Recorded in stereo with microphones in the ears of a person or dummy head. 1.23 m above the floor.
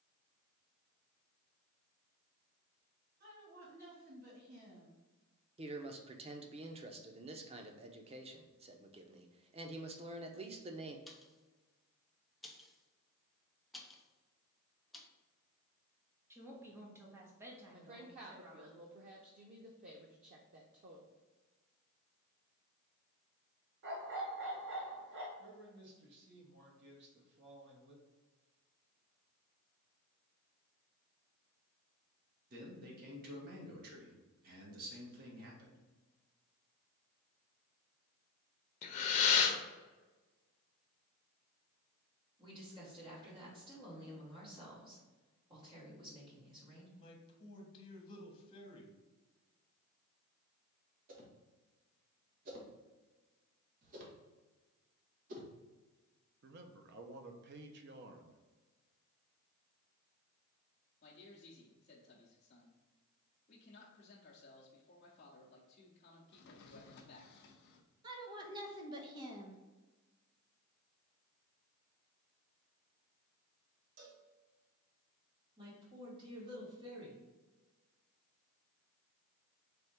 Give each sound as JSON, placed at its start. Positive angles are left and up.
{"t": 3.2, "sound": "a woman speaking", "side_deg": -60, "distance_m": 2.0}
{"t": 5.6, "sound": "a man speaking", "side_deg": -30, "distance_m": 0.5}
{"t": 11.1, "sound": "a pop", "side_deg": 5, "distance_m": 0.6}
{"t": 16.3, "sound": "a woman speaking", "side_deg": -10, "distance_m": 1.3}
{"t": 17.7, "sound": "a woman speaking", "side_deg": -45, "distance_m": 0.6}
{"t": 23.8, "sound": "a dog barking", "side_deg": -60, "distance_m": 1.1}
{"t": 25.4, "sound": "a man speaking", "side_deg": -60, "distance_m": 1.5}
{"t": 32.5, "sound": "a man speaking", "side_deg": -50, "distance_m": 1.5}
{"t": 38.8, "sound": "breathing", "side_deg": 45, "distance_m": 0.9}
{"t": 42.4, "sound": "a woman speaking", "side_deg": -25, "distance_m": 2.0}
{"t": 47.0, "sound": "a man speaking", "side_deg": 30, "distance_m": 1.3}
{"t": 51.1, "sound": "a whoosh", "side_deg": -45, "distance_m": 1.3}
{"t": 56.4, "sound": "a man speaking", "side_deg": -60, "distance_m": 0.6}
{"t": 61.0, "sound": "a man speaking", "side_deg": 40, "distance_m": 0.8}
{"t": 66.3, "sound": "a drawer", "side_deg": 60, "distance_m": 0.6}
{"t": 68.0, "sound": "a woman speaking", "side_deg": -25, "distance_m": 1.0}
{"t": 74.0, "sound": "a cowbell", "side_deg": -70, "distance_m": 1.3}
{"t": 75.6, "sound": "a man speaking", "side_deg": -25, "distance_m": 2.0}